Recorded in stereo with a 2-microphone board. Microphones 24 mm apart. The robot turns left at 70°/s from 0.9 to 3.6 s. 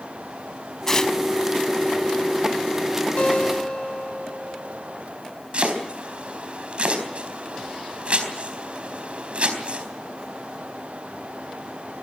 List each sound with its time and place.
0.9 s tearing paper: 20° left (ahead or behind), 0.7 m; by 1.1 s 35° left (ahead or behind), 0.7 m
3.2 s a guitar: 70° left, 3.5 m; by 4.9 s 40° left, 3.5 m
5.5 s chopping: 50° right (ahead or behind), 4 m